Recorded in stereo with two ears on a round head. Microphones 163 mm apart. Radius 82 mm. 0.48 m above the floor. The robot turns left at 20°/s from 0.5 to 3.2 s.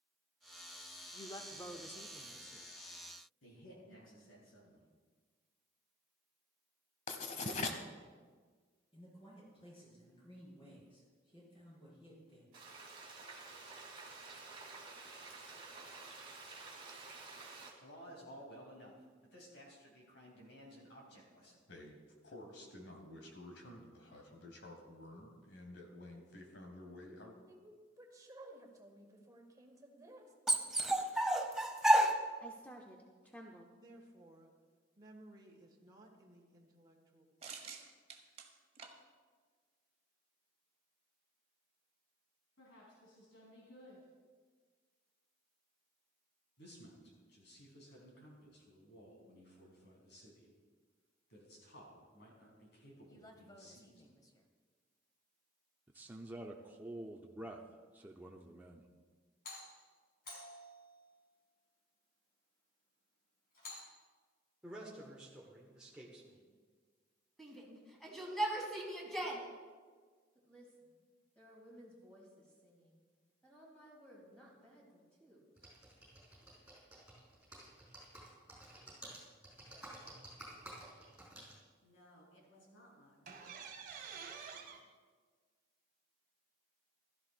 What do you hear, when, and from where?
1.1 s a woman speaking: 35° left, 0.9 m; by 2.7 s 5° left, 0.9 m
3.4 s a man speaking: 80° left, 6.5 m
7.1 s writing: 40° left (ahead or behind), 1.2 m
8.9 s a man speaking: 30° left (ahead or behind), 7 m
12.5 s frying: 30° right (ahead or behind), 2.5 m
17.8 s a man speaking: 65° left (ahead or behind), 3.5 m
21.7 s a man speaking: 65° left (ahead or behind), 2.5 m
27.5 s a woman speaking: 20° right (ahead or behind), 2 m
30.5 s a dog barking: centre (ahead or behind), 0.9 m
32.4 s a woman speaking: 10° left (ahead or behind), 1.0 m
33.8 s a woman speaking: 20° right (ahead or behind), 1.6 m
37.4 s crushing: 35° right (ahead or behind), 1.6 m
42.6 s a woman speaking: 70° left (ahead or behind), 3.5 m
46.6 s a man speaking: 65° left (ahead or behind), 4.5 m
53.1 s a woman speaking: 20° left (ahead or behind), 2 m
55.9 s a man speaking: 10° right (ahead or behind), 0.8 m
59.5 s a doorbell: 55° left (ahead or behind), 5 m
64.6 s a man speaking: 5° right (ahead or behind), 1.7 m
67.4 s a shout: centre (ahead or behind), 3.5 m
70.3 s a woman speaking: 5° left (ahead or behind), 3.5 m
75.6 s typing on a keyboard: 5° right (ahead or behind), 5.5 m
81.8 s a woman speaking: 75° left (ahead or behind), 5 m
83.2 s a squeak: 45° right (ahead or behind), 1.7 m